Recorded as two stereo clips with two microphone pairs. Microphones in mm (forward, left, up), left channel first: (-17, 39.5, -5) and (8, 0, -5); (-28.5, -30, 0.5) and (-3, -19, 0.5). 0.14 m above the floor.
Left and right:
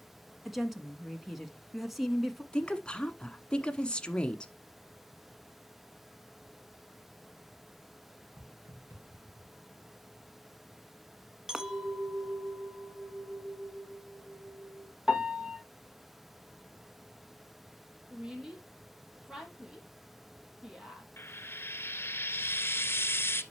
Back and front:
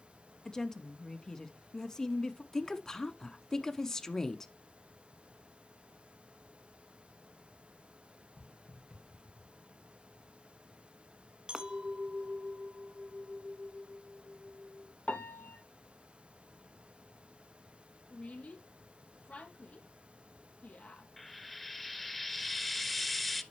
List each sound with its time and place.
0.5 s a woman speaking: 145° right, 1.1 m
2.5 s a woman speaking: 165° left, 1.1 m
8.4 s footsteps: 45° right, 3 m; by 9.5 s 50° right, 2.5 m
11.5 s a clink: 10° left, 0.7 m
15.1 s a piano: 135° right, 2 m
18.1 s a woman speaking: 135° right, 4 m
21.2 s frying: 120° left, 0.9 m